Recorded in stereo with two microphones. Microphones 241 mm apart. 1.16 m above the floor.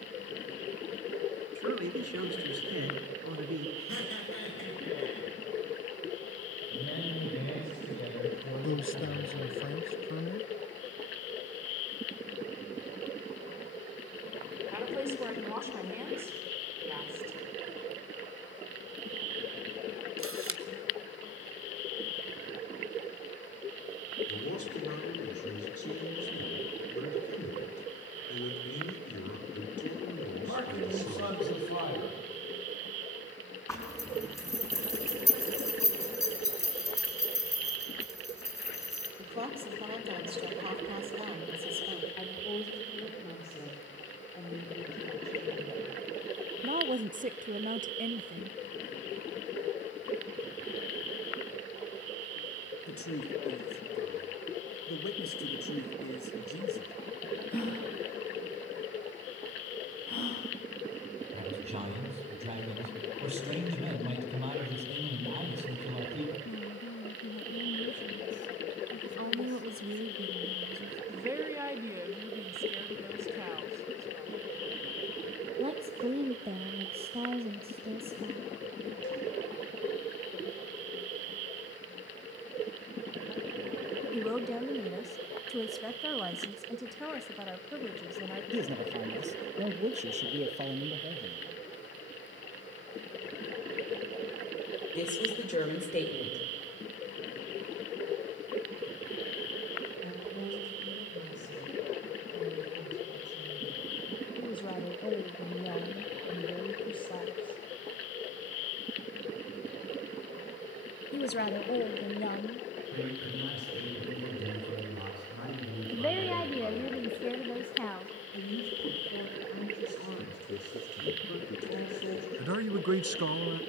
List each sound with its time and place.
1.6 s a man speaking: 85° right, 2.5 m
3.8 s laughter: 65° left (ahead or behind), 6 m
6.7 s a man speaking: 60° left (ahead or behind), 5 m
8.6 s a man speaking: 55° left (ahead or behind), 0.5 m
14.7 s a woman speaking: 10° right (ahead or behind), 3.5 m
20.2 s a camera shutter: 65° right (ahead or behind), 1.1 m
24.3 s a man speaking: 70° left (ahead or behind), 4 m
30.4 s a man speaking: 80° left, 6 m
33.7 s a zipper: 10° left (ahead or behind), 5 m
39.2 s a woman speaking: 25° right (ahead or behind), 3 m
42.2 s a woman speaking: 25° left (ahead or behind), 3.5 m
46.6 s a woman speaking: 35° right (ahead or behind), 0.6 m
52.9 s a man speaking: 65° left (ahead or behind), 1.4 m
57.5 s a gasp: 40° left (ahead or behind), 7.5 m
61.3 s a man speaking: 25° right (ahead or behind), 4 m
66.5 s a woman speaking: 85° left, 0.8 m
69.0 s a woman speaking: 65° right (ahead or behind), 1.6 m
71.1 s a woman speaking: 10° right (ahead or behind), 1.7 m
75.6 s a woman speaking: 25° right (ahead or behind), 1.2 m
79.0 s a cowbell: 50° left (ahead or behind), 6.5 m
84.1 s a woman speaking: centre (ahead or behind), 1.7 m
88.5 s a man speaking: 30° right (ahead or behind), 0.8 m
95.0 s a woman speaking: 30° left (ahead or behind), 4 m
100.0 s a woman speaking: 80° left, 7.5 m
104.4 s a woman speaking: 20° left (ahead or behind), 0.9 m
111.1 s a woman speaking: 45° left (ahead or behind), 0.9 m
112.9 s a man speaking: 75° left (ahead or behind), 5 m
115.9 s a woman speaking: 5° left (ahead or behind), 1.0 m
118.3 s a man speaking: 80° left, 2.0 m
122.4 s a man speaking: 80° right, 0.6 m